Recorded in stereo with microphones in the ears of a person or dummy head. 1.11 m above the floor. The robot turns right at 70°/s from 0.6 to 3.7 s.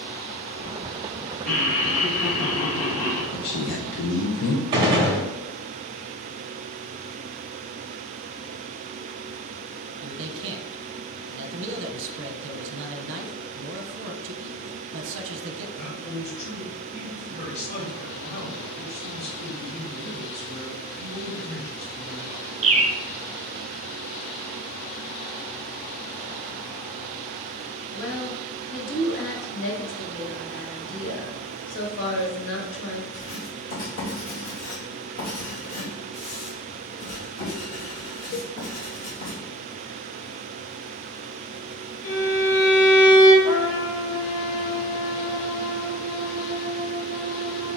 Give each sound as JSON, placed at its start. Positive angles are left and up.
{"t": 1.4, "sound": "laughter", "azimuth_deg": 5, "distance_m": 1.5}
{"t": 3.3, "sound": "a man speaking", "side_deg": 55, "distance_m": 0.8}
{"t": 4.7, "sound": "a gunshot", "side_deg": -25, "distance_m": 0.8}
{"t": 10.0, "sound": "a man speaking", "side_deg": -60, "distance_m": 0.7}
{"t": 15.8, "sound": "a man speaking", "side_deg": 30, "distance_m": 2.0}
{"t": 22.6, "sound": "a bird", "side_deg": -30, "distance_m": 0.6}
{"t": 27.9, "sound": "a woman speaking", "side_deg": 70, "distance_m": 1.4}
{"t": 33.1, "sound": "writing", "side_deg": 40, "distance_m": 2.0}
{"t": 38.3, "sound": "a cowbell", "side_deg": 35, "distance_m": 0.6}
{"t": 42.0, "sound": "a violin", "side_deg": 45, "distance_m": 1.4}
{"t": 43.4, "sound": "a trumpet", "side_deg": -15, "distance_m": 0.8}